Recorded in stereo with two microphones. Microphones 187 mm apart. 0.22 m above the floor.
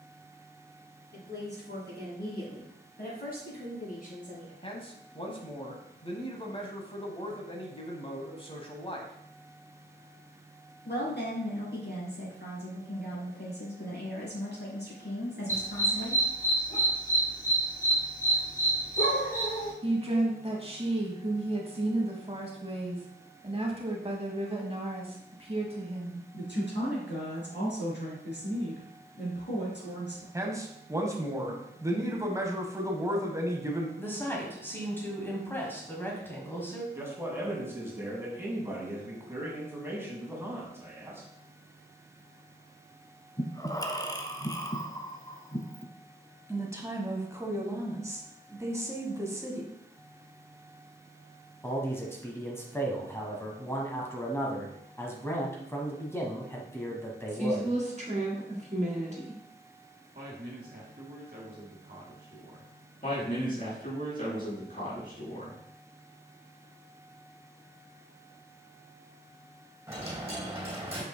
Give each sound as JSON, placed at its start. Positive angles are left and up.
{"t": 1.1, "sound": "a woman speaking", "side_deg": 65, "distance_m": 3.5}
{"t": 4.6, "sound": "a man speaking", "side_deg": 30, "distance_m": 1.1}
{"t": 10.8, "sound": "a woman speaking", "side_deg": 65, "distance_m": 3.0}
{"t": 15.5, "sound": "a dog barking", "side_deg": 45, "distance_m": 3.5}
{"t": 19.8, "sound": "a woman speaking", "side_deg": -30, "distance_m": 1.3}
{"t": 26.3, "sound": "a woman speaking", "side_deg": 70, "distance_m": 3.0}
{"t": 30.3, "sound": "a man speaking", "side_deg": -15, "distance_m": 1.0}
{"t": 34.0, "sound": "a woman speaking", "side_deg": 10, "distance_m": 1.6}
{"t": 37.0, "sound": "a man speaking", "side_deg": -15, "distance_m": 2.0}
{"t": 43.4, "sound": "breathing", "side_deg": 20, "distance_m": 0.6}
{"t": 46.5, "sound": "a woman speaking", "side_deg": -15, "distance_m": 1.2}
{"t": 51.6, "sound": "a man speaking", "side_deg": 15, "distance_m": 1.2}
{"t": 57.3, "sound": "a woman speaking", "side_deg": -40, "distance_m": 2.0}
{"t": 60.1, "sound": "a man speaking", "side_deg": -45, "distance_m": 1.4}
{"t": 63.0, "sound": "a man speaking", "side_deg": 45, "distance_m": 3.5}
{"t": 69.9, "sound": "a dropped coin", "side_deg": -15, "distance_m": 3.0}